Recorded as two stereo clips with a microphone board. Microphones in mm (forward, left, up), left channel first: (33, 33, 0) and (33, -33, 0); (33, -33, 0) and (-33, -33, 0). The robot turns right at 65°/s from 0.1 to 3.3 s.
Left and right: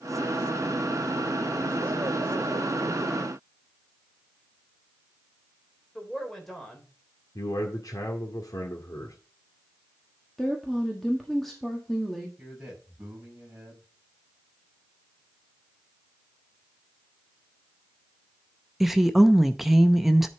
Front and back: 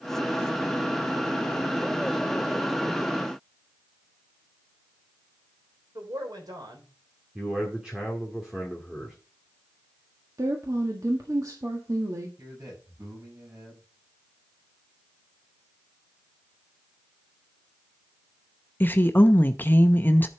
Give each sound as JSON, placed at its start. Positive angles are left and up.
{"t": 6.0, "sound": "a man speaking", "azimuth_deg": 180, "distance_m": 3.5}
{"t": 7.3, "sound": "a man speaking", "azimuth_deg": 100, "distance_m": 1.8}
{"t": 10.4, "sound": "a woman speaking", "azimuth_deg": 175, "distance_m": 1.6}
{"t": 12.4, "sound": "a man speaking", "azimuth_deg": -160, "distance_m": 7.0}
{"t": 18.8, "sound": "a woman speaking", "azimuth_deg": -5, "distance_m": 0.7}